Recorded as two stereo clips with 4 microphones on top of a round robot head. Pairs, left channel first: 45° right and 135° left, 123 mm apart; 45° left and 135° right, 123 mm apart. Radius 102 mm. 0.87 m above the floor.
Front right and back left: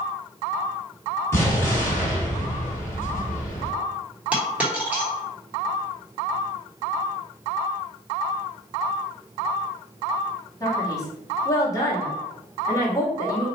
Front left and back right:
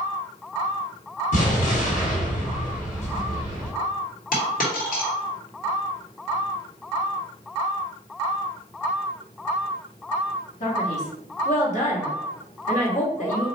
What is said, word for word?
Socrates, well done, and I hope that you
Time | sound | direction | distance
1.3 | an explosion | 25° left | 1.8 m
4.3 | a dropped coin | 55° left | 1.2 m
10.6 | a man speaking | 20° left | 1.5 m